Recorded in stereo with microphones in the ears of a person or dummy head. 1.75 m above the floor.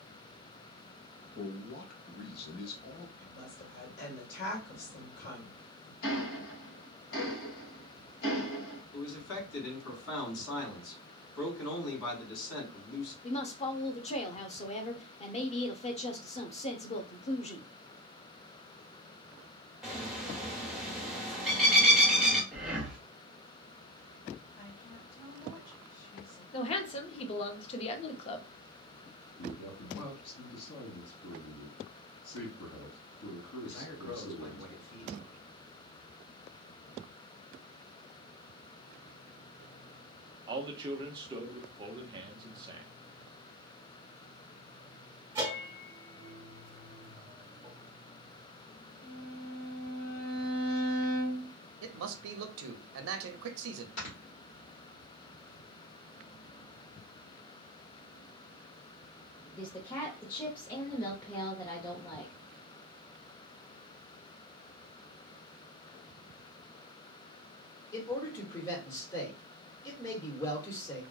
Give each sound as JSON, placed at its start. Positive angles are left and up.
{"t": 1.4, "sound": "a man speaking", "side_deg": 60, "distance_m": 1.2}
{"t": 3.2, "sound": "a woman speaking", "side_deg": 50, "distance_m": 2.0}
{"t": 6.0, "sound": "ticking", "side_deg": 70, "distance_m": 1.3}
{"t": 8.9, "sound": "a man speaking", "side_deg": 75, "distance_m": 2.0}
{"t": 13.2, "sound": "a woman speaking", "side_deg": 30, "distance_m": 0.6}
{"t": 19.8, "sound": "a bird", "side_deg": 0, "distance_m": 1.2}
{"t": 22.5, "sound": "breathing", "side_deg": 0, "distance_m": 0.8}
{"t": 24.6, "sound": "a woman speaking", "side_deg": 35, "distance_m": 2.0}
{"t": 26.5, "sound": "a woman speaking", "side_deg": 35, "distance_m": 0.7}
{"t": 29.4, "sound": "a man speaking", "side_deg": 80, "distance_m": 2.0}
{"t": 33.6, "sound": "a man speaking", "side_deg": 80, "distance_m": 1.6}
{"t": 40.5, "sound": "a man speaking", "side_deg": -20, "distance_m": 0.7}
{"t": 45.4, "sound": "a bell", "side_deg": -15, "distance_m": 1.1}
{"t": 49.0, "sound": "a violin", "side_deg": 65, "distance_m": 1.2}
{"t": 51.8, "sound": "a man speaking", "side_deg": -75, "distance_m": 0.7}
{"t": 54.0, "sound": "snoring", "side_deg": 55, "distance_m": 1.9}
{"t": 59.5, "sound": "a woman speaking", "side_deg": 15, "distance_m": 0.7}
{"t": 67.9, "sound": "a man speaking", "side_deg": 20, "distance_m": 1.1}